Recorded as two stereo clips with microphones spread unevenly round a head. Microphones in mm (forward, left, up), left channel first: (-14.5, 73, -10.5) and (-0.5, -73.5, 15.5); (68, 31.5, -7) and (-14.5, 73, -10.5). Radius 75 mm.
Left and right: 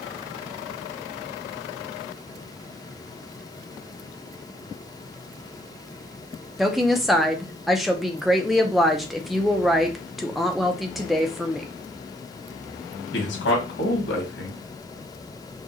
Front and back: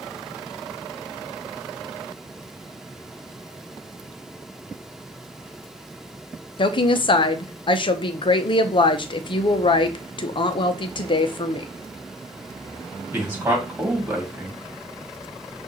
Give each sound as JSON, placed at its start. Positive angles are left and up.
{"t": 6.6, "sound": "a woman speaking", "azimuth_deg": 5, "distance_m": 0.8}
{"t": 13.1, "sound": "a man speaking", "azimuth_deg": 85, "distance_m": 2.5}